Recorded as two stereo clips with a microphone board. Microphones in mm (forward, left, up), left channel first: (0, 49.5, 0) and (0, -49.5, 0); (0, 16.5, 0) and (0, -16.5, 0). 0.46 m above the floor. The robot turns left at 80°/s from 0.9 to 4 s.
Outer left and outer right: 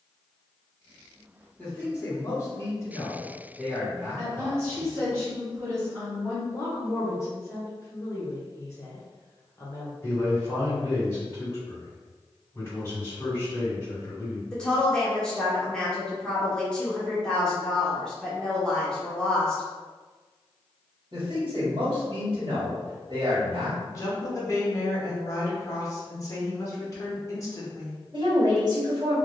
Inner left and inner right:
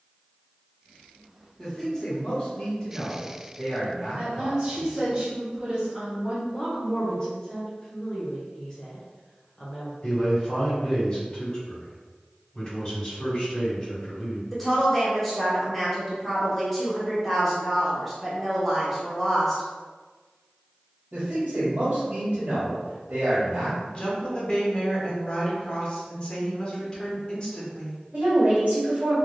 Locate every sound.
1.6 s a man speaking: 150° left, 1.2 m; by 5.2 s 40° right, 1.2 m
4.2 s a woman speaking: 30° right (ahead or behind), 1.3 m
6.5 s a woman speaking: 30° left (ahead or behind), 1.1 m
10.0 s a man speaking: 25° left (ahead or behind), 1.6 m
14.5 s a woman speaking: 10° left (ahead or behind), 0.7 m
21.1 s a man speaking: 60° right (ahead or behind), 1.7 m
23.9 s a woman speaking: 30° left (ahead or behind), 1.0 m
28.1 s a woman speaking: 45° right (ahead or behind), 1.3 m